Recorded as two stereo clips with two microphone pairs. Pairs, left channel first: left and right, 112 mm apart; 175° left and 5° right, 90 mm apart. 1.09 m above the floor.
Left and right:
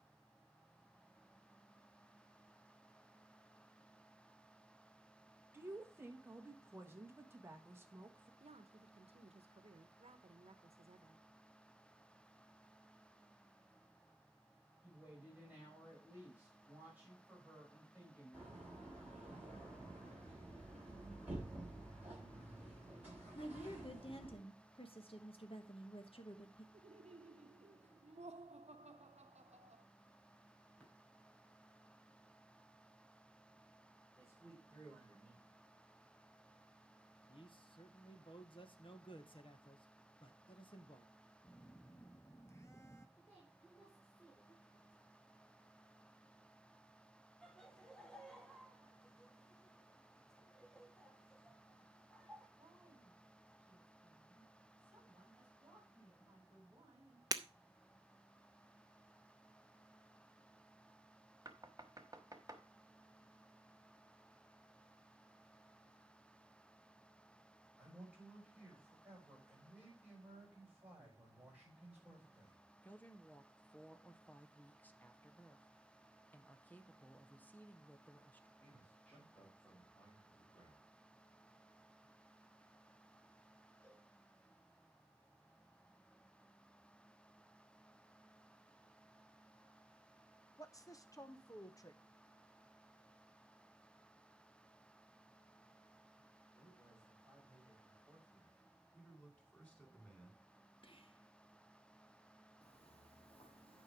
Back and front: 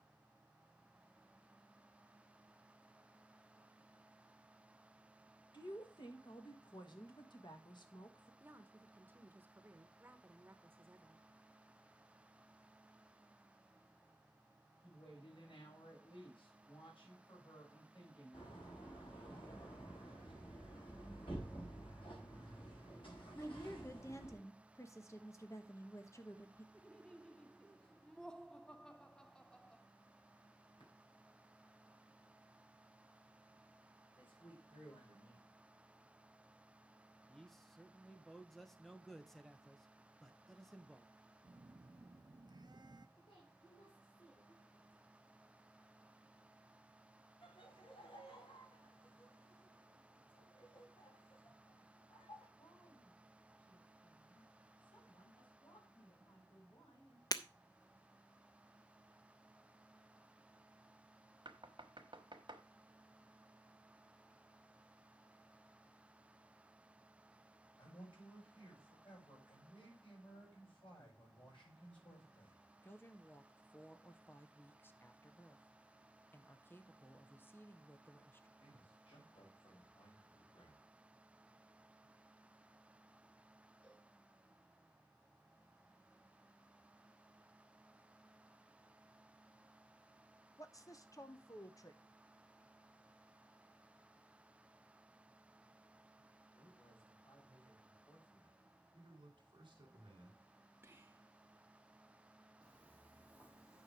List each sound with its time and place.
5.5 s a woman speaking: 155° right, 1.5 m
8.4 s a woman speaking: 70° right, 0.9 m
14.8 s a woman speaking: 165° right, 4 m
18.3 s a door slam: 165° right, 6.5 m
23.4 s a woman speaking: 120° left, 1.0 m
26.7 s laughter: 100° right, 1.0 m
30.8 s tapping: 175° left, 4 m
34.1 s a man speaking: 175° left, 4.5 m
37.3 s a man speaking: 90° left, 1.0 m
41.4 s a phone buzzing: 30° left, 0.8 m
43.2 s a woman speaking: 170° left, 4.5 m
47.4 s laughter: 175° left, 2.5 m
52.6 s a woman speaking: 160° right, 5.5 m
57.3 s breaking glass: 145° right, 0.6 m
61.5 s knocking: 30° right, 1.1 m
67.8 s a man speaking: 165° right, 6.5 m
72.8 s a woman speaking: 145° left, 0.7 m
78.6 s a man speaking: 165° left, 4.5 m
83.8 s a cowbell: 160° left, 4.5 m
90.6 s a woman speaking: 140° left, 0.8 m
96.5 s a man speaking: 170° right, 6.5 m
98.9 s a man speaking: 15° left, 2.5 m
100.8 s whispering: 60° left, 1.3 m
102.6 s footsteps: 100° left, 2 m; by 103.9 s 120° left, 2.5 m